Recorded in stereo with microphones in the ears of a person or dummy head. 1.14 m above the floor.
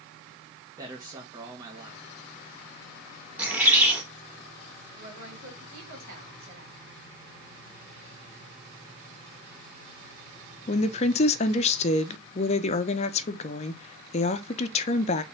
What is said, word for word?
better stuff for all my life. You're going to a cathedral town tonight. When the princes understood whither the Argonauts were going, they offered to turn back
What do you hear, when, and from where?
0.8 s a man speaking: 20° right (ahead or behind), 1.3 m
3.4 s a bird: 10° right (ahead or behind), 1.2 m
5.0 s a woman speaking: 55° right (ahead or behind), 2.5 m
10.7 s a woman speaking: 35° left (ahead or behind), 0.6 m